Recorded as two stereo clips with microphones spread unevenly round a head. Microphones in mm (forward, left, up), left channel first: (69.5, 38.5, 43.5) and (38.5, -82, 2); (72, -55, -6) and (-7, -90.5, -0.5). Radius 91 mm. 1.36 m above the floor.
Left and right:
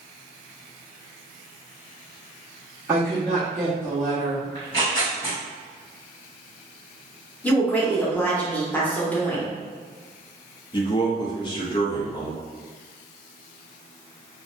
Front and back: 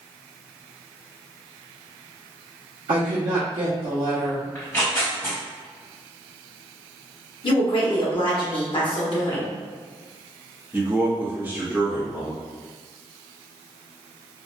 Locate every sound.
2.9 s a woman speaking: 165° right, 0.6 m
4.5 s tearing paper: 90° left, 1.4 m
7.4 s a woman speaking: straight ahead, 1.0 m
10.7 s a man speaking: 140° left, 0.5 m